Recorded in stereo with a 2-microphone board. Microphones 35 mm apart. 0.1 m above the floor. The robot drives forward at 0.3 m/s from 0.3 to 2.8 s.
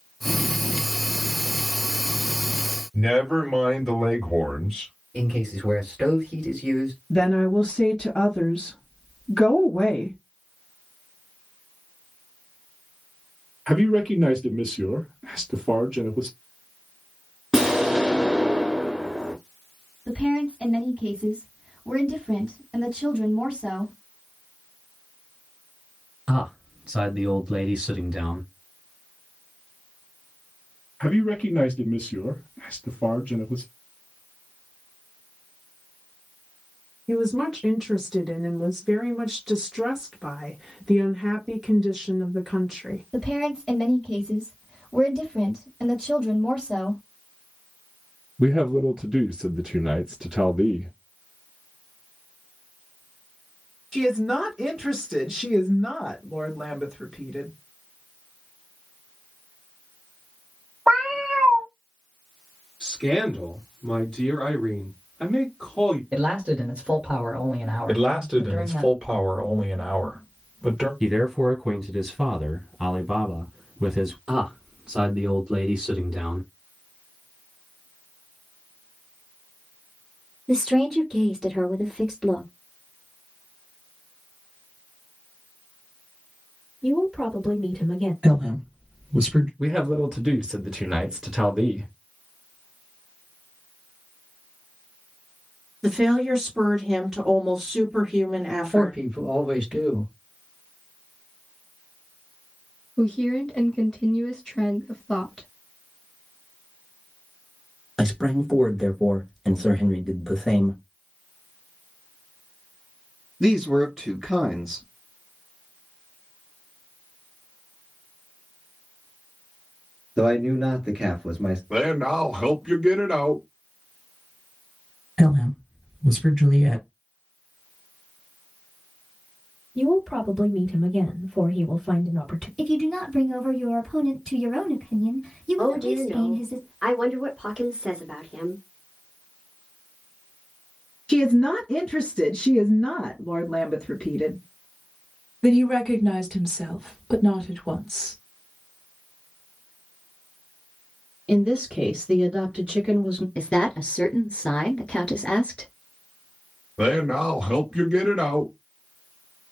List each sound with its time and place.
2.9 s a man speaking: 5° left (ahead or behind), 2 m
5.1 s a man speaking: 5° left (ahead or behind), 2 m
7.1 s a woman speaking: 20° left (ahead or behind), 1.9 m
13.7 s a man speaking: 10° right (ahead or behind), 1.9 m
17.5 s an explosion: 15° right (ahead or behind), 0.9 m
20.1 s a woman speaking: 30° right (ahead or behind), 2 m
26.3 s a man speaking: 30° right (ahead or behind), 1.2 m
31.0 s a man speaking: 30° left (ahead or behind), 1.3 m
37.1 s a woman speaking: 5° right (ahead or behind), 1.2 m
43.1 s a woman speaking: 15° right (ahead or behind), 1.9 m
48.4 s a man speaking: 20° right (ahead or behind), 1.5 m
53.9 s a woman speaking: 5° right (ahead or behind), 1.3 m
60.9 s a cat meowing: 10° right (ahead or behind), 1.5 m
62.8 s a man speaking: 5° left (ahead or behind), 1.6 m
66.1 s a man speaking: 35° right (ahead or behind), 1.3 m
67.9 s a man speaking: 20° right (ahead or behind), 1.4 m
71.0 s a man speaking: 15° right (ahead or behind), 1.3 m
74.3 s a man speaking: 20° right (ahead or behind), 1.5 m
80.5 s a woman speaking: 10° right (ahead or behind), 1.7 m
86.8 s a woman speaking: 5° left (ahead or behind), 1.9 m
88.2 s a woman speaking: 40° right (ahead or behind), 1.8 m
89.6 s a man speaking: 20° right (ahead or behind), 1.1 m
95.8 s a woman speaking: 10° right (ahead or behind), 1.6 m
98.7 s a man speaking: 25° right (ahead or behind), 1.9 m
103.0 s a woman speaking: 25° left (ahead or behind), 1.1 m
108.0 s a man speaking: centre (ahead or behind), 1.2 m
113.4 s a man speaking: 20° right (ahead or behind), 1.6 m
120.2 s a man speaking: 15° right (ahead or behind), 1.3 m
121.7 s a man speaking: 25° right (ahead or behind), 1.5 m
125.2 s a woman speaking: 20° right (ahead or behind), 1.2 m
129.8 s a woman speaking: 5° left (ahead or behind), 2 m
132.6 s a woman speaking: 5° left (ahead or behind), 2.5 m
135.6 s a woman speaking: 20° right (ahead or behind), 1.3 m
141.1 s a woman speaking: 20° left (ahead or behind), 1.2 m
145.4 s a woman speaking: 10° left (ahead or behind), 1.3 m
151.3 s a woman speaking: 35° right (ahead or behind), 1.8 m
153.3 s a woman speaking: 35° left (ahead or behind), 1.4 m
156.8 s a man speaking: 20° right (ahead or behind), 2.0 m